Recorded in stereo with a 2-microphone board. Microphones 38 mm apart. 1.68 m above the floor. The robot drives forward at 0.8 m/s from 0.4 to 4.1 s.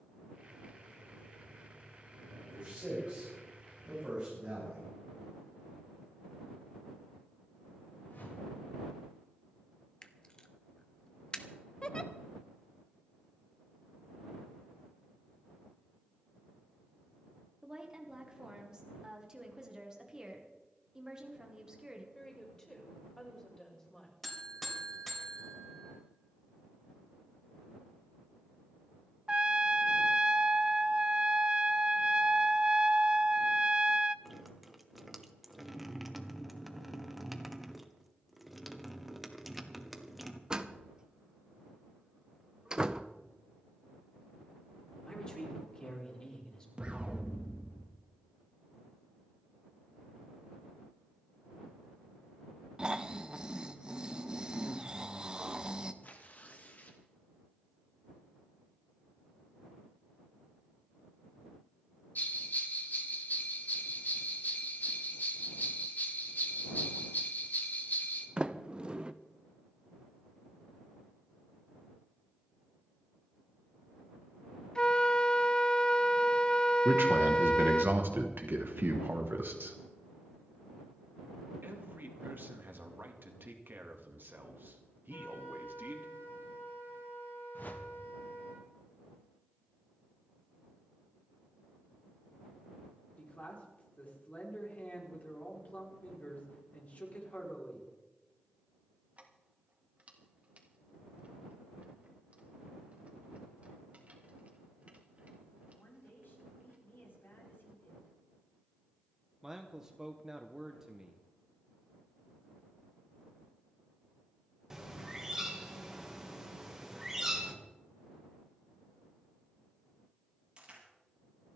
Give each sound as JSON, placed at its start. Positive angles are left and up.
{"t": 2.3, "sound": "a man speaking", "side_deg": -40, "distance_m": 7.0}
{"t": 8.1, "sound": "a whoosh", "side_deg": 65, "distance_m": 6.0}
{"t": 10.0, "sound": "a camera shutter", "side_deg": 25, "distance_m": 1.1}
{"t": 11.8, "sound": "a giggle", "side_deg": 25, "distance_m": 0.7}
{"t": 17.6, "sound": "a woman speaking", "side_deg": -20, "distance_m": 1.8}
{"t": 22.1, "sound": "a woman speaking", "side_deg": 20, "distance_m": 5.0}
{"t": 24.2, "sound": "a buzzer", "side_deg": 10, "distance_m": 4.0}
{"t": 29.3, "sound": "a trumpet", "side_deg": -25, "distance_m": 0.6}
{"t": 34.2, "sound": "dripping", "side_deg": 0, "distance_m": 1.0}
{"t": 40.5, "sound": "a door slam", "side_deg": -20, "distance_m": 0.7}
{"t": 45.0, "sound": "a man speaking", "side_deg": 25, "distance_m": 4.5}
{"t": 46.8, "sound": "an explosion", "side_deg": -35, "distance_m": 1.8}
{"t": 52.8, "sound": "snoring", "side_deg": -20, "distance_m": 0.9}
{"t": 56.0, "sound": "tearing paper", "side_deg": 50, "distance_m": 1.9}
{"t": 62.1, "sound": "a bell", "side_deg": 55, "distance_m": 1.6}
{"t": 68.4, "sound": "a sliding door", "side_deg": -25, "distance_m": 0.6}
{"t": 74.8, "sound": "a flute", "side_deg": 20, "distance_m": 0.6}
{"t": 76.8, "sound": "a man speaking", "side_deg": -75, "distance_m": 1.4}
{"t": 81.6, "sound": "a man speaking", "side_deg": -70, "distance_m": 2.0}
{"t": 85.1, "sound": "a flute", "side_deg": 65, "distance_m": 3.5}
{"t": 87.5, "sound": "a whoosh", "side_deg": 55, "distance_m": 1.5}
{"t": 93.2, "sound": "a man speaking", "side_deg": 45, "distance_m": 4.0}
{"t": 99.2, "sound": "keys jangling", "side_deg": -40, "distance_m": 2.0}
{"t": 105.8, "sound": "a woman speaking", "side_deg": 80, "distance_m": 5.0}
{"t": 109.4, "sound": "a man speaking", "side_deg": -10, "distance_m": 0.9}
{"t": 114.7, "sound": "a bird", "side_deg": -15, "distance_m": 1.9}
{"t": 120.6, "sound": "a crack", "side_deg": -35, "distance_m": 7.0}